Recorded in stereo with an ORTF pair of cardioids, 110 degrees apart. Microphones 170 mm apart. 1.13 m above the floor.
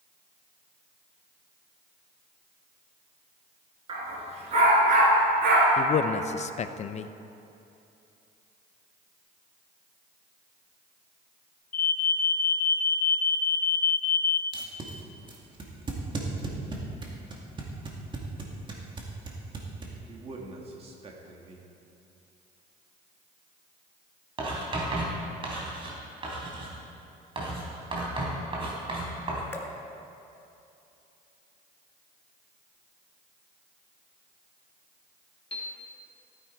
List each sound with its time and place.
3.9 s a dog barking: 30° right, 3.5 m; by 5.7 s 65° right, 4.5 m
5.8 s a man speaking: 45° left, 0.7 m
11.7 s an alarm: 55° left, 1.1 m
14.5 s tape being pulled: 30° right, 2 m
20.1 s a man speaking: 35° right, 2 m
24.4 s writing: 30° right, 3.5 m
29.5 s dripping: 15° left, 1.4 m
35.5 s a piano: 30° left, 1.9 m